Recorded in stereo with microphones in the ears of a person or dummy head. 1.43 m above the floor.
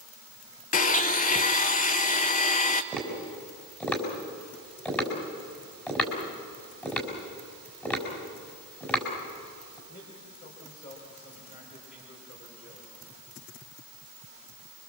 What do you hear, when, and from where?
0.7 s a blender: 35° left (ahead or behind), 0.9 m
2.9 s tapping: 10° left (ahead or behind), 4 m
9.9 s a man speaking: 40° left (ahead or behind), 4.5 m